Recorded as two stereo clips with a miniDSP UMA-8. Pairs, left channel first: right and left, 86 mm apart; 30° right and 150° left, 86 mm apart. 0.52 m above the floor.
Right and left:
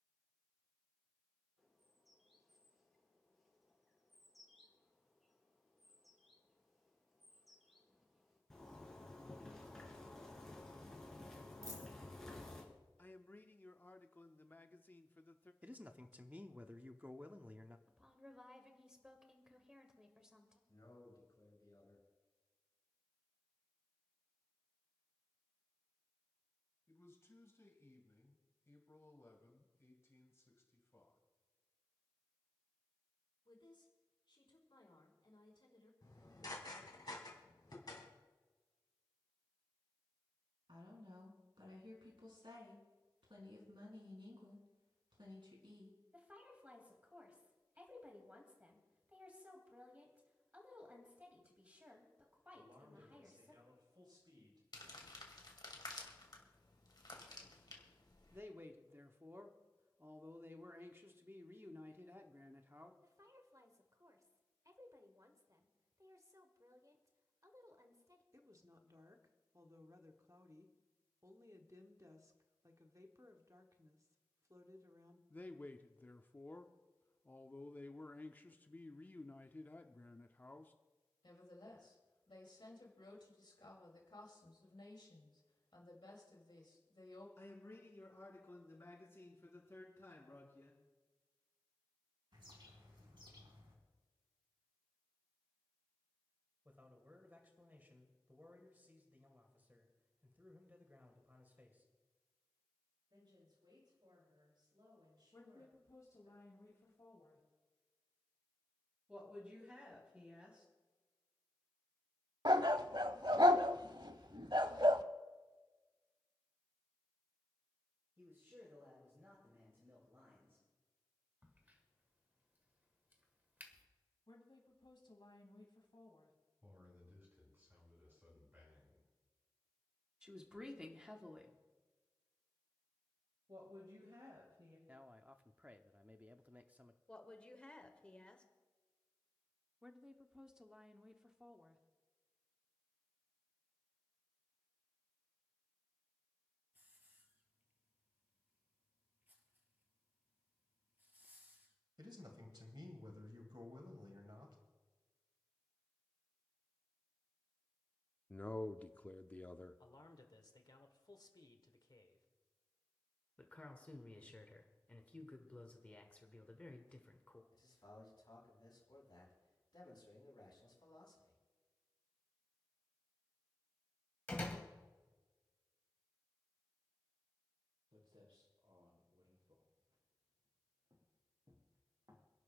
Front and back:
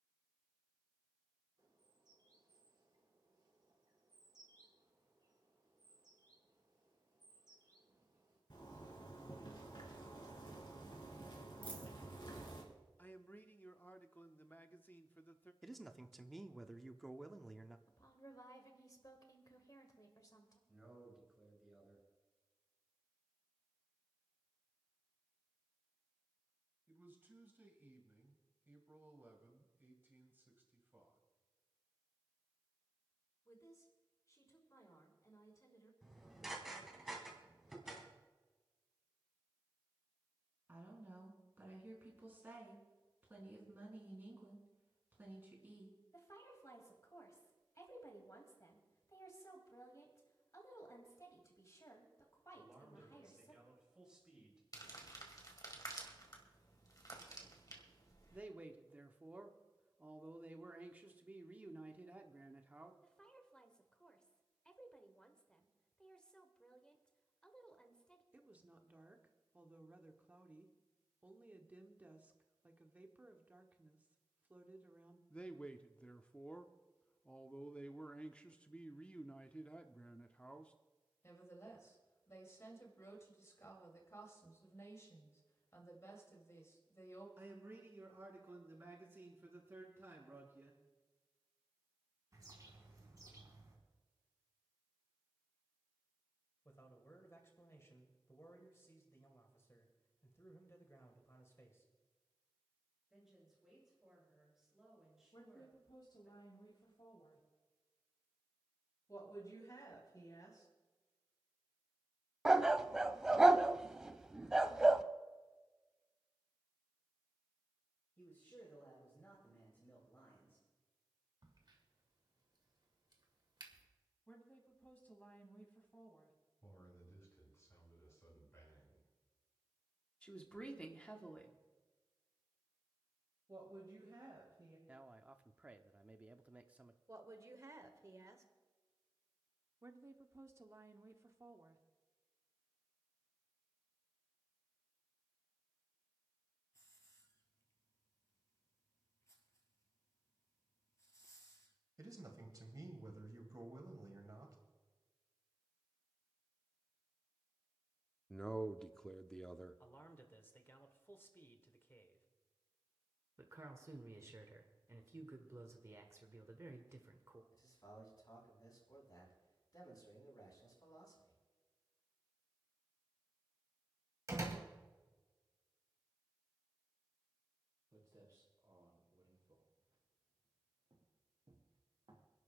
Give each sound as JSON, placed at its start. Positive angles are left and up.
{"t": 1.6, "sound": "a bird", "azimuth_deg": 180, "distance_m": 4.5}
{"t": 8.5, "sound": "a zipper", "azimuth_deg": -5, "distance_m": 4.0}
{"t": 11.6, "sound": "a dropped coin", "azimuth_deg": 40, "distance_m": 2.5}
{"t": 13.0, "sound": "a man speaking", "azimuth_deg": -65, "distance_m": 0.8}
{"t": 15.6, "sound": "a man speaking", "azimuth_deg": 55, "distance_m": 0.7}
{"t": 17.9, "sound": "a woman speaking", "azimuth_deg": 10, "distance_m": 1.7}
{"t": 20.7, "sound": "a man speaking", "azimuth_deg": -125, "distance_m": 5.0}
{"t": 26.9, "sound": "a man speaking", "azimuth_deg": -145, "distance_m": 2.5}
{"t": 33.5, "sound": "a woman speaking", "azimuth_deg": -80, "distance_m": 5.0}
{"t": 36.0, "sound": "dishes clattering", "azimuth_deg": -125, "distance_m": 2.5}
{"t": 40.7, "sound": "a woman speaking", "azimuth_deg": 85, "distance_m": 4.5}
{"t": 46.1, "sound": "a woman speaking", "azimuth_deg": 20, "distance_m": 3.0}
{"t": 52.5, "sound": "a man speaking", "azimuth_deg": 70, "distance_m": 3.0}
{"t": 54.7, "sound": "crumpling", "azimuth_deg": -70, "distance_m": 2.5}
{"t": 58.3, "sound": "a man speaking", "azimuth_deg": 105, "distance_m": 1.1}
{"t": 63.0, "sound": "a woman speaking", "azimuth_deg": 50, "distance_m": 1.5}
{"t": 68.3, "sound": "a woman speaking", "azimuth_deg": 90, "distance_m": 1.3}
{"t": 75.3, "sound": "a man speaking", "azimuth_deg": -80, "distance_m": 0.7}
{"t": 81.2, "sound": "a woman speaking", "azimuth_deg": -80, "distance_m": 3.0}
{"t": 87.4, "sound": "a man speaking", "azimuth_deg": -150, "distance_m": 5.0}
{"t": 92.3, "sound": "a bird", "azimuth_deg": 105, "distance_m": 3.0}
{"t": 96.7, "sound": "a man speaking", "azimuth_deg": 25, "distance_m": 2.0}
{"t": 103.1, "sound": "a woman speaking", "azimuth_deg": 65, "distance_m": 7.5}
{"t": 105.3, "sound": "a woman speaking", "azimuth_deg": -50, "distance_m": 3.0}
{"t": 109.1, "sound": "a woman speaking", "azimuth_deg": 15, "distance_m": 4.0}
{"t": 112.5, "sound": "a dog barking", "azimuth_deg": 65, "distance_m": 0.6}
{"t": 118.2, "sound": "a man speaking", "azimuth_deg": 30, "distance_m": 3.0}
{"t": 121.4, "sound": "a crack", "azimuth_deg": 155, "distance_m": 1.9}
{"t": 124.3, "sound": "a woman speaking", "azimuth_deg": -100, "distance_m": 3.0}
{"t": 126.6, "sound": "a man speaking", "azimuth_deg": 30, "distance_m": 6.0}
{"t": 130.2, "sound": "a woman speaking", "azimuth_deg": 25, "distance_m": 1.3}
{"t": 133.5, "sound": "a woman speaking", "azimuth_deg": 105, "distance_m": 2.5}
{"t": 134.9, "sound": "a man speaking", "azimuth_deg": 115, "distance_m": 0.7}
{"t": 137.1, "sound": "a woman speaking", "azimuth_deg": -165, "distance_m": 1.5}
{"t": 139.8, "sound": "a woman speaking", "azimuth_deg": 165, "distance_m": 1.0}
{"t": 146.8, "sound": "a hiss", "azimuth_deg": 20, "distance_m": 1.8}
{"t": 152.0, "sound": "a man speaking", "azimuth_deg": 110, "distance_m": 2.5}
{"t": 158.3, "sound": "a man speaking", "azimuth_deg": -95, "distance_m": 0.6}
{"t": 159.8, "sound": "a man speaking", "azimuth_deg": -85, "distance_m": 1.6}
{"t": 163.4, "sound": "a man speaking", "azimuth_deg": -160, "distance_m": 1.2}
{"t": 167.5, "sound": "a man speaking", "azimuth_deg": -65, "distance_m": 5.5}
{"t": 174.3, "sound": "a door slam", "azimuth_deg": -160, "distance_m": 2.5}
{"t": 177.9, "sound": "footsteps", "azimuth_deg": 100, "distance_m": 5.0}